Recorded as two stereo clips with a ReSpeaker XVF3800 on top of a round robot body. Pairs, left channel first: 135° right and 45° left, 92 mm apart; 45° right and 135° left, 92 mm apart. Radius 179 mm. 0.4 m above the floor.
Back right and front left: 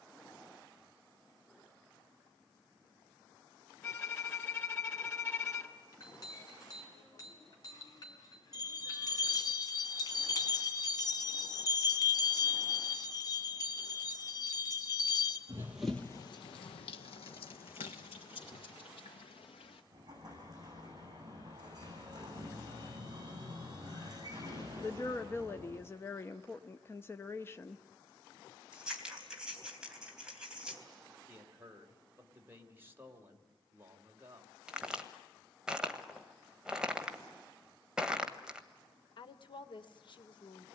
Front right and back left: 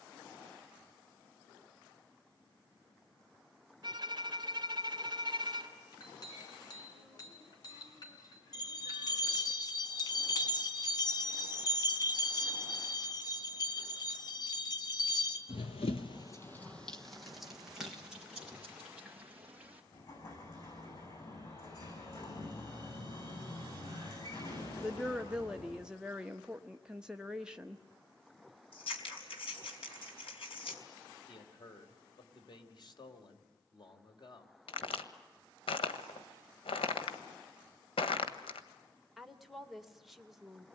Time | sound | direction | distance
3.8 | a violin | 170° left | 2.5 m
5.9 | a clink | 90° right | 4.5 m
8.5 | a bell | 90° right | 2.5 m
15.5 | running footsteps | 15° right | 0.6 m
19.9 | an explosion | 5° right | 9.5 m
24.8 | a woman speaking | 155° right | 1.1 m
28.7 | scissors | 35° right | 4 m
31.3 | a man speaking | 20° right | 3 m
34.7 | a crack | 35° right | 1.4 m
39.2 | a woman speaking | 140° right | 2.0 m